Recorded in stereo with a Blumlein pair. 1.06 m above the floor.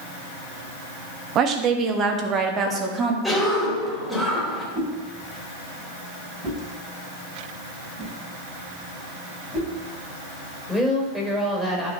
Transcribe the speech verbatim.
Why should they be allowed to ride about so calm? We'll figure all that out.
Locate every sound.
1.4 s a woman speaking: 30° right, 1.3 m; by 3.1 s 20° right, 2 m
3.2 s a cough: 5° left, 3.5 m
4.8 s a whoosh: 5° left, 3 m
10.7 s a woman speaking: straight ahead, 4.5 m